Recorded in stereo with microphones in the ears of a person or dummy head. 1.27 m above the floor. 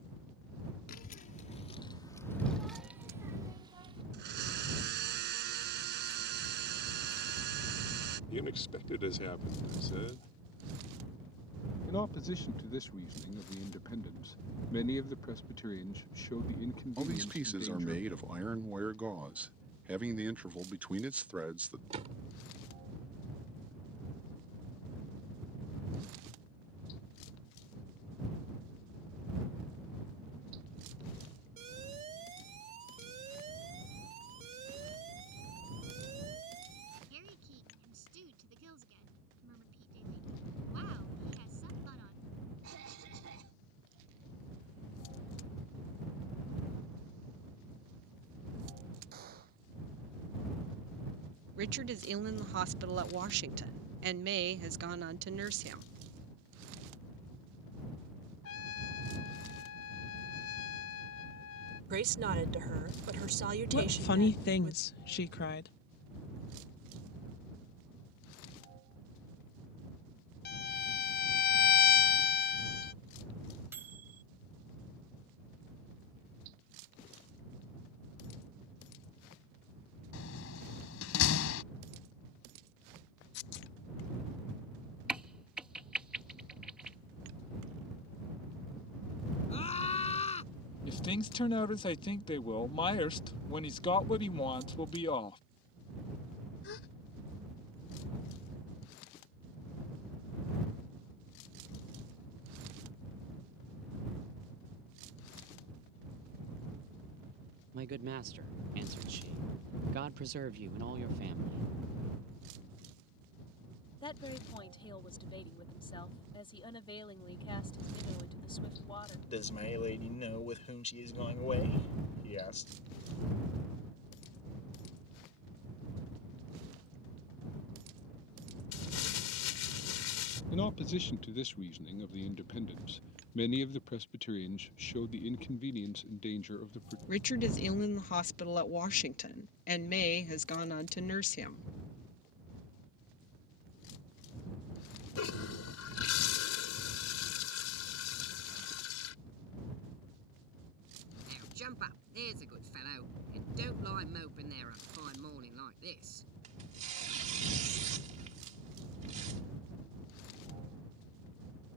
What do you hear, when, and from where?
0.9 s a child speaking: 45° left (ahead or behind); by 4.0 s 30° right (ahead or behind)
4.1 s a blender: 60° right (ahead or behind)
8.3 s a man speaking: 30° left (ahead or behind)
11.9 s a man speaking: 20° left (ahead or behind)
17.0 s a man speaking: 5° right (ahead or behind)
21.9 s a door slam: 40° right (ahead or behind)
31.6 s an alarm: 35° right (ahead or behind)
37.1 s a woman speaking: 65° right (ahead or behind)
42.6 s a cough: 70° right (ahead or behind)
49.1 s a gunshot: 50° right (ahead or behind)
51.6 s a woman speaking: 60° right (ahead or behind)
58.4 s a trumpet: 75° left (ahead or behind)
61.9 s a woman speaking: 60° right (ahead or behind)
63.7 s a woman speaking: 60° left (ahead or behind)
70.5 s a violin: 45° left (ahead or behind)
73.7 s a microwave: 15° right (ahead or behind)
80.1 s a door slam: 70° left (ahead or behind)
83.3 s tearing paper: 60° left (ahead or behind)
85.1 s a crack: centre (ahead or behind)
89.5 s a scream: 30° left (ahead or behind)
90.9 s a man speaking: 30° left (ahead or behind)
96.6 s a gasp: 65° left (ahead or behind)
107.7 s a man speaking: 50° right (ahead or behind)
114.0 s a woman speaking: 20° left (ahead or behind)
119.3 s a man speaking: 30° left (ahead or behind)
128.7 s crumpling: 85° left
130.5 s a man speaking: 40° left (ahead or behind)
137.1 s a woman speaking: 45° left (ahead or behind)
145.2 s a toilet flushing: 85° left
151.3 s a man speaking: 55° right (ahead or behind)
156.4 s tearing paper: 45° right (ahead or behind)